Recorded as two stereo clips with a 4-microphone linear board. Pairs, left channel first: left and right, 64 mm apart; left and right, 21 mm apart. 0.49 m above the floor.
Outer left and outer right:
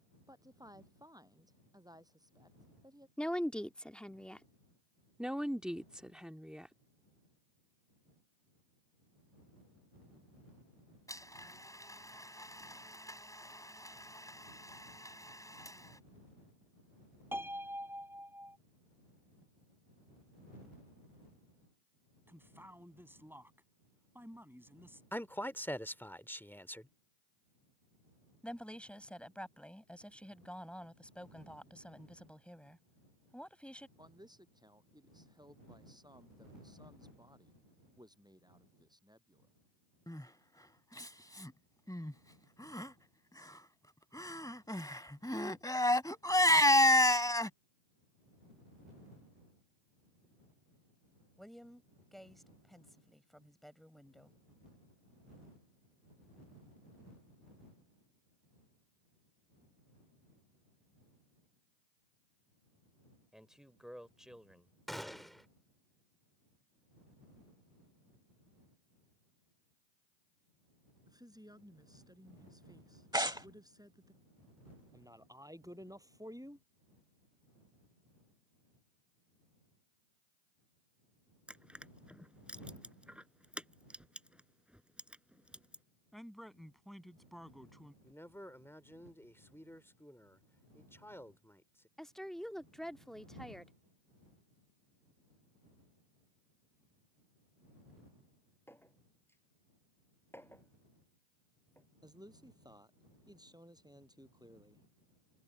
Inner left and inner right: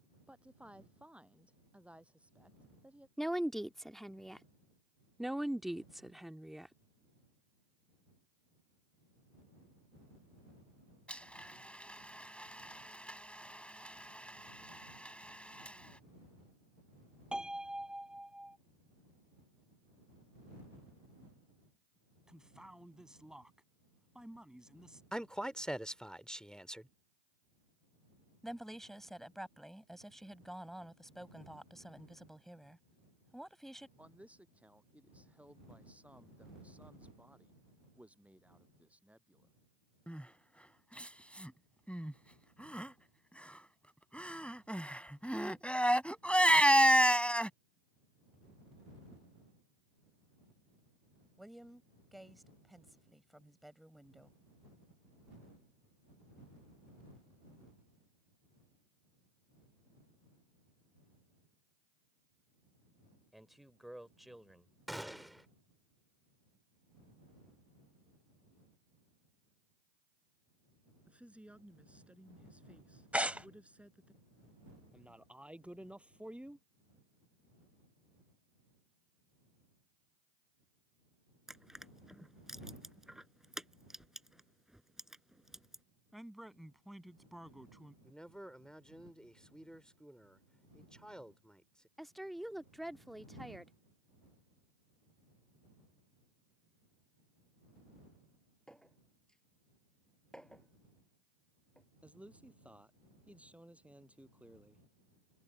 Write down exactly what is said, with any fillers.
But if I find, as I suspect, that he has... No, indeed, said Henriette. No, indeed, said Henriette. Confound this lock. My money's in the... I'm quite satisfied, she answered. Then Felicia said abruptly, as if she had gone on with a spoken thought to some invisible hearer, what if he should... On this account, it is held by some that the sun's body was made out of this nebula. William gazed pensively from his bedroom window. And two girl children. A physiognomist studying his face would have said that the... Am not I good enough for you? And Breton pointed Spargo to him. You never imagined a sweeter schooner. A child might say. Esther, you look dreadfully tired. As Lucy thought, he'd shown his hand too clearly.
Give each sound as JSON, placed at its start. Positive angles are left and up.
{"t": 0.3, "sound": "a woman speaking", "side_deg": -60}
{"t": 3.2, "sound": "a woman speaking", "side_deg": 15}
{"t": 5.2, "sound": "a woman speaking", "side_deg": -10}
{"t": 11.1, "sound": "a blender", "side_deg": 55}
{"t": 17.3, "sound": "a piano", "side_deg": -35}
{"t": 22.3, "sound": "a man speaking", "side_deg": -30}
{"t": 25.1, "sound": "a man speaking", "side_deg": 35}
{"t": 28.4, "sound": "a woman speaking", "side_deg": 15}
{"t": 34.0, "sound": "a man speaking", "side_deg": -85}
{"t": 40.1, "sound": "crying", "side_deg": 65}
{"t": 51.4, "sound": "a woman speaking", "side_deg": 0}
{"t": 63.3, "sound": "a man speaking", "side_deg": -5}
{"t": 64.9, "sound": "a gunshot", "side_deg": 0}
{"t": 71.1, "sound": "a woman speaking", "side_deg": -70}
{"t": 73.1, "sound": "tearing paper", "side_deg": -80}
{"t": 74.9, "sound": "a man speaking", "side_deg": -60}
{"t": 81.5, "sound": "crushing", "side_deg": -15}
{"t": 86.1, "sound": "a man speaking", "side_deg": 0}
{"t": 88.0, "sound": "a man speaking", "side_deg": 35}
{"t": 92.0, "sound": "a woman speaking", "side_deg": 5}
{"t": 98.7, "sound": "a clink", "side_deg": 35}
{"t": 102.0, "sound": "a man speaking", "side_deg": -75}